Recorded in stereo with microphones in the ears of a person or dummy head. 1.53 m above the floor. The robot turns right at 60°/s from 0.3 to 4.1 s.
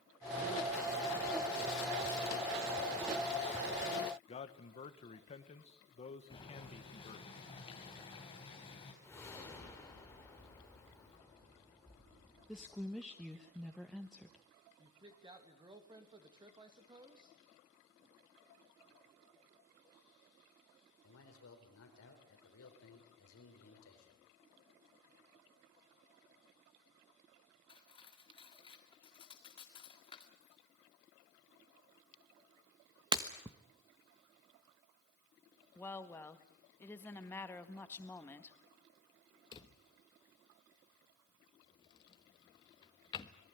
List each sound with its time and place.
4.3 s a man speaking: 30° left (ahead or behind), 1.4 m
6.3 s boiling: 25° left (ahead or behind), 4 m
9.0 s a whoosh: 15° left (ahead or behind), 4 m
12.5 s a woman speaking: centre (ahead or behind), 1.3 m
14.8 s a woman speaking: 25° right (ahead or behind), 2.5 m
21.0 s a man speaking: 75° left (ahead or behind), 5 m
27.7 s cutlery clinking: 25° left (ahead or behind), 2.0 m
33.1 s breaking glass: 20° right (ahead or behind), 1.1 m
35.8 s a woman speaking: 10° left (ahead or behind), 1.7 m
39.5 s a drawer: 25° left (ahead or behind), 1.2 m